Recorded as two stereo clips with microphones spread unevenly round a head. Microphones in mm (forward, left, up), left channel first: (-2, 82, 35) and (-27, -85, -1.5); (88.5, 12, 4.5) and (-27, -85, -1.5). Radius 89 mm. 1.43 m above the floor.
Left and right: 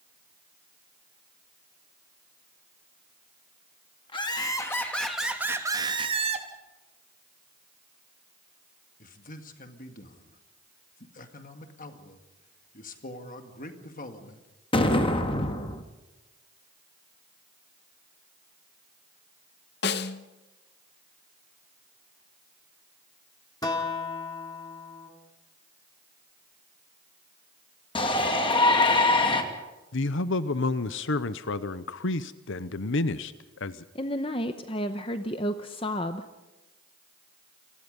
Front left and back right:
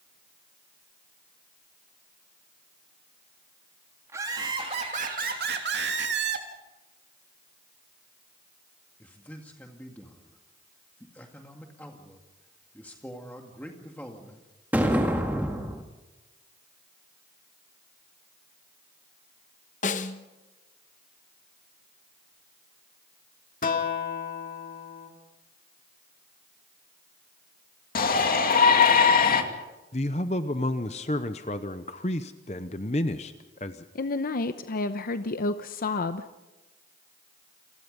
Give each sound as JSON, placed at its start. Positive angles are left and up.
{"t": 4.1, "sound": "laughter", "azimuth_deg": 145, "distance_m": 3.5}
{"t": 9.0, "sound": "a man speaking", "azimuth_deg": 120, "distance_m": 2.0}
{"t": 14.7, "sound": "an explosion", "azimuth_deg": 140, "distance_m": 1.6}
{"t": 19.8, "sound": "a snare drum", "azimuth_deg": 85, "distance_m": 0.9}
{"t": 23.6, "sound": "a guitar", "azimuth_deg": 15, "distance_m": 2.0}
{"t": 27.9, "sound": "a shout", "azimuth_deg": 15, "distance_m": 3.0}
{"t": 29.9, "sound": "a man speaking", "azimuth_deg": 95, "distance_m": 0.8}
{"t": 34.0, "sound": "a woman speaking", "azimuth_deg": 25, "distance_m": 0.8}